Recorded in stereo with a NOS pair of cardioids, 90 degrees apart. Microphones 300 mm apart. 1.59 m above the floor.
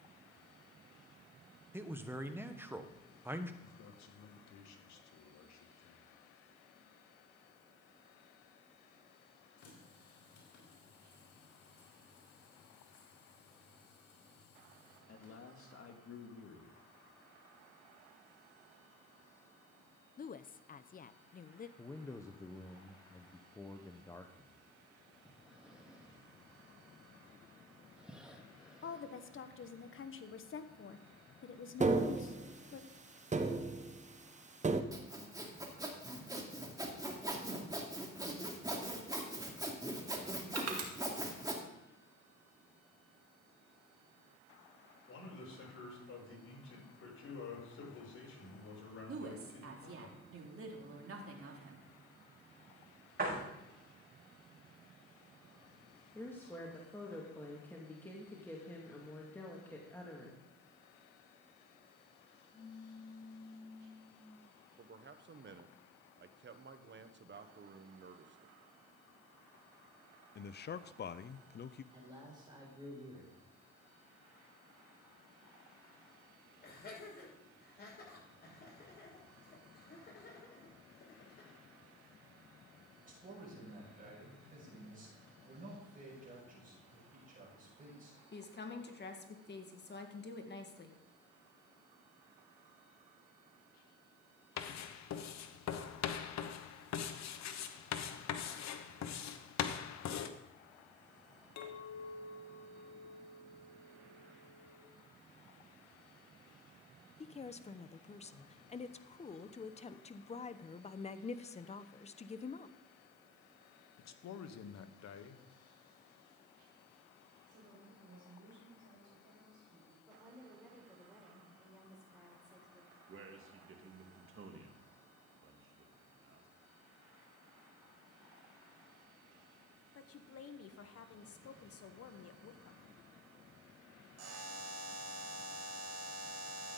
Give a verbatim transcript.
It was very natural. I got some limitations to it, I should think. At last I grew weary. Louis, as yet, knew little. The windows of the room had before been darkened. All the best doctors in the country were sent for, but it was no use. But one of the centers of the ancient Quichua civilization was around. Louis, as yet, knew little or nothing of him. Here's where the photoplay can begin to give him a more delicate utterance. For perhaps a minute, I kept my glance about the room nervously. In the shark's body, Pinocchio... At last I grew weary. Explorers in that day, peasants, were not fair judges of each other's fates. He is coming to dress with Daisy, so I can do it nicely. He cares for another person, and it's cruel to attempt to bribe her by magnificent offers to give him up. Explorers in that day. Where is he getting the plutonium? But you blame me for having spoken so warmly at Woodcock.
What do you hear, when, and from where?
1.7 s a man speaking: 5° right, 1.2 m
3.6 s a man speaking: 65° left, 2 m
9.6 s a running tap: 60° left, 4.5 m
15.1 s a man speaking: 50° left, 2.5 m
20.2 s a woman speaking: 30° left, 0.6 m
21.8 s a man speaking: 10° left, 0.9 m
25.2 s breathing: 5° right, 1.8 m
28.8 s a woman speaking: 40° left, 1.3 m
31.8 s tapping: 25° right, 1.0 m
34.9 s sawing: 10° right, 2 m
40.5 s crushing: 55° right, 2.5 m
45.1 s a man speaking: 45° left, 7 m
49.1 s a woman speaking: 50° right, 3 m
53.2 s a door slam: 30° right, 6.5 m
56.1 s a woman speaking: 5° left, 2.5 m
62.5 s a pop: 30° left, 3 m
64.8 s a man speaking: 40° right, 1.3 m
70.3 s a man speaking: 35° left, 0.6 m
71.9 s a man speaking: 15° right, 6 m
76.6 s laughter: 35° left, 6 m
83.0 s a man speaking: 30° right, 6.5 m
88.3 s a woman speaking: 35° left, 1.8 m
94.6 s writing: 65° left, 1.0 m
101.6 s a clink: 60° left, 2.0 m
107.2 s a woman speaking: 25° left, 0.8 m
114.0 s a man speaking: 60° left, 1.2 m
117.5 s a woman speaking: 70° right, 4.5 m
120.0 s a woman speaking: 5° right, 6 m
123.1 s a man speaking: 45° right, 2 m
129.9 s a woman speaking: 50° left, 1.4 m
134.2 s a buzzer: 60° right, 4 m